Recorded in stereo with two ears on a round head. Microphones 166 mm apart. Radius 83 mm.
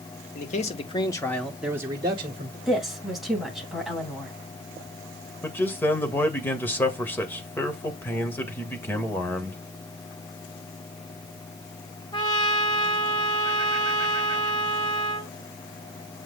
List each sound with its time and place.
0.3 s a man speaking: 45° left (ahead or behind), 1.8 m; by 2.6 s 40° right (ahead or behind), 1.8 m
2.7 s a woman speaking: centre (ahead or behind), 3.5 m
5.4 s a man speaking: 10° left (ahead or behind), 2 m
12.1 s a trumpet: 25° left (ahead or behind), 1.4 m